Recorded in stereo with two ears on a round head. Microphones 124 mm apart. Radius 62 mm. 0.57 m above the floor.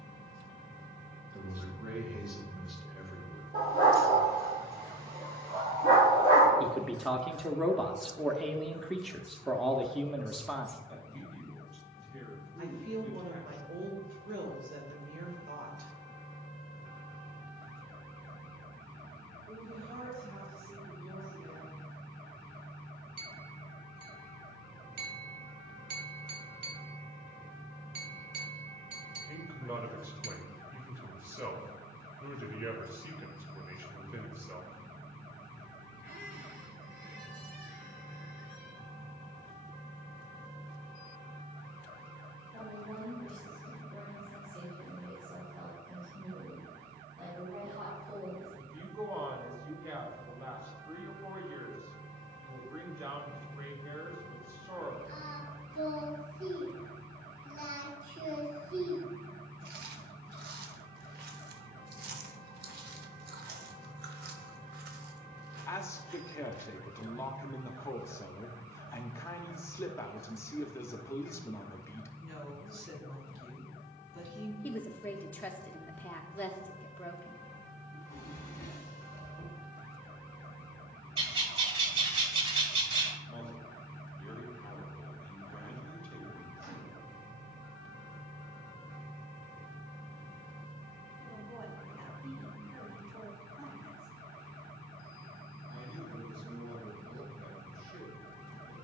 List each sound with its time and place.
1.3 s a man speaking: 20° right (ahead or behind), 2.5 m; by 3.4 s 10° left (ahead or behind), 2.5 m
3.5 s a dog barking: 70° right (ahead or behind), 4 m
6.6 s a man speaking: centre (ahead or behind), 0.6 m
10.9 s a man speaking: 35° right (ahead or behind), 3.5 m
12.6 s a woman speaking: 65° right (ahead or behind), 1.4 m
19.5 s a woman speaking: 55° right (ahead or behind), 3 m
23.2 s a clink: 75° right (ahead or behind), 1.8 m
29.3 s a man speaking: 20° right (ahead or behind), 1.6 m
36.0 s a squeak: 75° right (ahead or behind), 3.5 m
42.5 s a woman speaking: 40° right (ahead or behind), 4 m
48.6 s a woman speaking: 20° right (ahead or behind), 1.9 m
55.1 s singing: 65° right (ahead or behind), 3 m
59.6 s chewing: 75° right (ahead or behind), 0.9 m
65.7 s a man speaking: 20° left (ahead or behind), 0.7 m
72.2 s a woman speaking: 20° right (ahead or behind), 2.5 m
74.6 s a woman speaking: 10° left (ahead or behind), 0.8 m
77.9 s a drawer: 20° left (ahead or behind), 1.9 m
81.2 s a bird: 35° right (ahead or behind), 1.3 m
83.3 s a man speaking: 10° left (ahead or behind), 2.0 m
86.6 s a microwave: 20° right (ahead or behind), 2.5 m
91.2 s a woman speaking: 30° right (ahead or behind), 4 m
95.7 s a man speaking: 75° right (ahead or behind), 4 m